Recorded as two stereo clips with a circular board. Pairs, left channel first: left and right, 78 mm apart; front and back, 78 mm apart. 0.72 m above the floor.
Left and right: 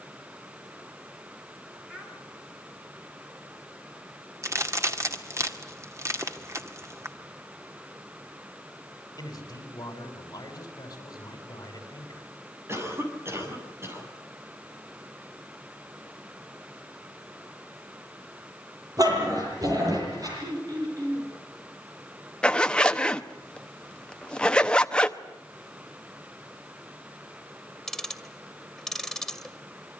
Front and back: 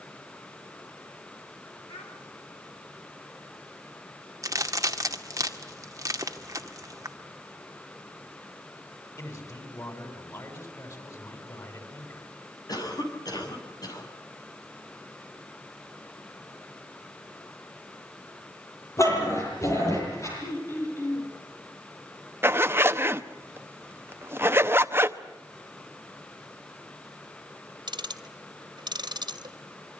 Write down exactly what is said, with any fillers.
Is Deepwater the largest vessels owned by the country?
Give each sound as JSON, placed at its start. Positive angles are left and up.
{"t": 1.9, "sound": "a child speaking", "azimuth_deg": -5, "distance_m": 8.0}
{"t": 4.4, "sound": "a crack", "azimuth_deg": -140, "distance_m": 2.0}
{"t": 9.2, "sound": "a man speaking", "azimuth_deg": 50, "distance_m": 6.5}
{"t": 12.7, "sound": "a cough", "azimuth_deg": -35, "distance_m": 7.0}
{"t": 19.0, "sound": "a dog barking", "azimuth_deg": -50, "distance_m": 9.5}
{"t": 20.4, "sound": "throat clearing", "azimuth_deg": -55, "distance_m": 8.0}
{"t": 22.4, "sound": "a zipper", "azimuth_deg": 155, "distance_m": 0.9}
{"t": 27.9, "sound": "ticking", "azimuth_deg": 175, "distance_m": 2.0}